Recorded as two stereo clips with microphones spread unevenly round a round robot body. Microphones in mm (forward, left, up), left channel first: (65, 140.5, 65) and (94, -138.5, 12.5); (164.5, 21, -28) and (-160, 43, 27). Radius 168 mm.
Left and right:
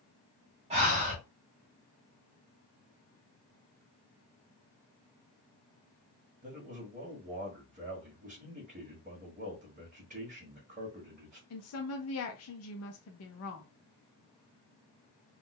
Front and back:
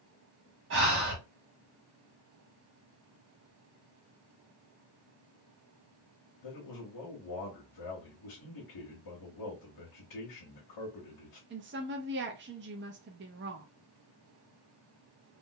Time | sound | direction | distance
0.7 | breathing | 130° right | 1.2 m
6.4 | a man speaking | 25° right | 1.4 m
11.5 | a woman speaking | 120° left | 0.6 m